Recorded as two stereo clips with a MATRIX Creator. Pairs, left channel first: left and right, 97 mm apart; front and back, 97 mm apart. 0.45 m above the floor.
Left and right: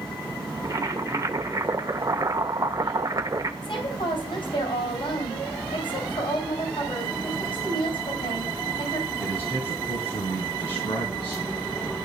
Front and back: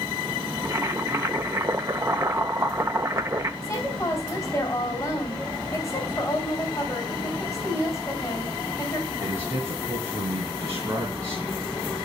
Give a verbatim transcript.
Santa Claus lives there all alone, except for old Mother Hubbard, who cooks the meals for him. And her... It is difficult for me to describe this.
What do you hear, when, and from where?
0.6 s boiling: 135° right, 0.9 m
3.6 s a woman speaking: 65° left, 3.5 m
9.2 s a man speaking: 120° left, 3 m